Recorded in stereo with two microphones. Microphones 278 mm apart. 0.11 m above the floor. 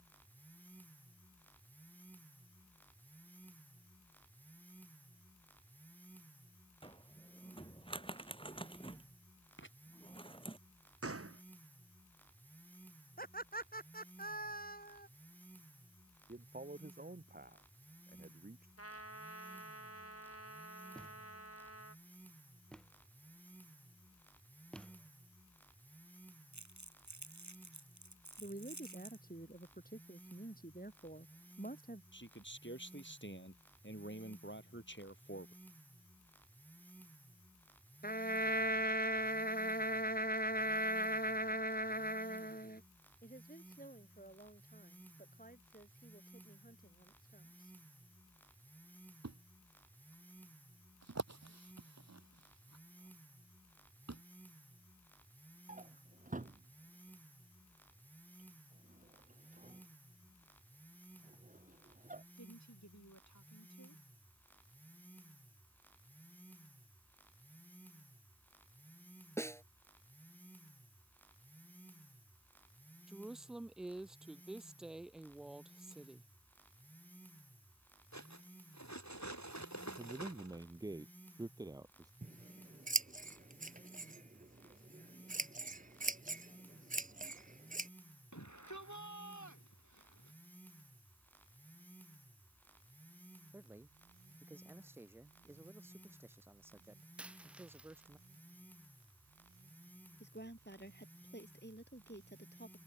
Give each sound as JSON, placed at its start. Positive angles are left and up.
{"t": 6.8, "sound": "a cupboard door", "side_deg": 15}
{"t": 9.6, "sound": "writing", "side_deg": 40}
{"t": 11.0, "sound": "a gunshot", "side_deg": -50}
{"t": 13.2, "sound": "laughter", "side_deg": 30}
{"t": 16.3, "sound": "a man speaking", "side_deg": -35}
{"t": 18.8, "sound": "a trumpet", "side_deg": 55}
{"t": 20.9, "sound": "a thud", "side_deg": 5}
{"t": 26.5, "sound": "crumpling", "side_deg": -80}
{"t": 28.4, "sound": "a woman speaking", "side_deg": 30}
{"t": 32.1, "sound": "a man speaking", "side_deg": 40}
{"t": 38.0, "sound": "a trumpet", "side_deg": 35}
{"t": 43.2, "sound": "a woman speaking", "side_deg": 30}
{"t": 49.2, "sound": "a thud", "side_deg": -70}
{"t": 55.7, "sound": "a drawer", "side_deg": -30}
{"t": 62.4, "sound": "a woman speaking", "side_deg": 75}
{"t": 69.4, "sound": "a snare drum", "side_deg": 10}
{"t": 73.1, "sound": "a woman speaking", "side_deg": -5}
{"t": 78.1, "sound": "cutlery clinking", "side_deg": 70}
{"t": 80.0, "sound": "a man speaking", "side_deg": -15}
{"t": 82.2, "sound": "scissors", "side_deg": -30}
{"t": 88.3, "sound": "a shout", "side_deg": 85}
{"t": 93.5, "sound": "a man speaking", "side_deg": -10}
{"t": 97.2, "sound": "a dropped coin", "side_deg": -5}
{"t": 100.2, "sound": "a woman speaking", "side_deg": 40}